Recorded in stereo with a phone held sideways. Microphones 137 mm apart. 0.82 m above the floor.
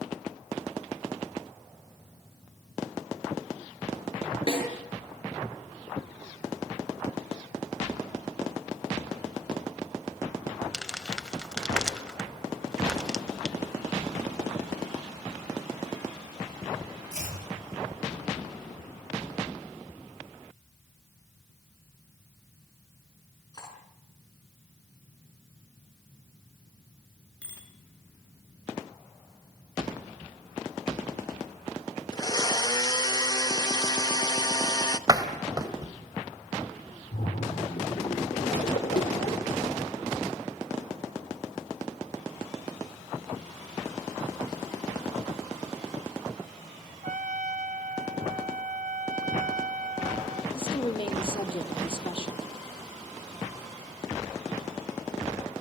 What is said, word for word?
Remain the subject of the special.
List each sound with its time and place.
4.5 s a snare drum: 40° left (ahead or behind), 7 m
10.7 s crumpling: 5° left (ahead or behind), 1.4 m
17.1 s chopping: 75° left (ahead or behind), 8.5 m
23.5 s cutlery clinking: 30° left (ahead or behind), 6 m
27.4 s a bicycle bell: 10° left (ahead or behind), 8.5 m
32.1 s a blender: 30° left (ahead or behind), 1.1 m
35.1 s a door slam: 30° right (ahead or behind), 3 m
37.1 s a splash: 75° left (ahead or behind), 2 m
47.0 s a trumpet: 70° right (ahead or behind), 0.8 m
50.5 s a woman speaking: 40° left (ahead or behind), 1.8 m